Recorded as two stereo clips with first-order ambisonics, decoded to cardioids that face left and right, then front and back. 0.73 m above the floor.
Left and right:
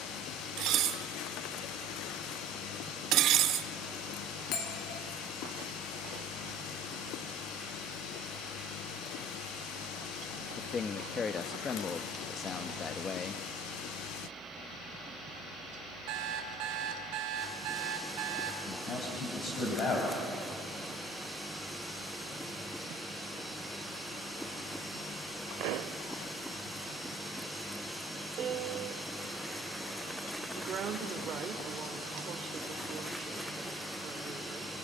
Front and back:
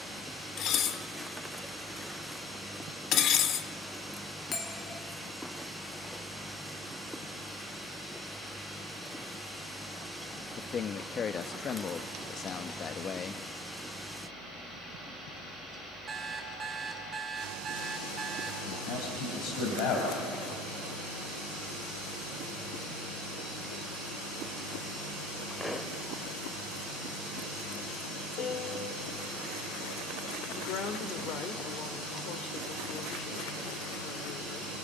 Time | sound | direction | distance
0.6 | dishes clattering | 45° right | 1.1 m
4.5 | a bell | 65° left | 1.6 m
10.6 | a man speaking | 40° left | 0.5 m
16.1 | an alarm clock | 105° right | 3 m
18.7 | a man speaking | 30° left | 3.5 m
25.6 | a pop | 85° right | 0.8 m
28.4 | a piano | 35° right | 1.9 m
30.6 | a woman speaking | 35° right | 2.5 m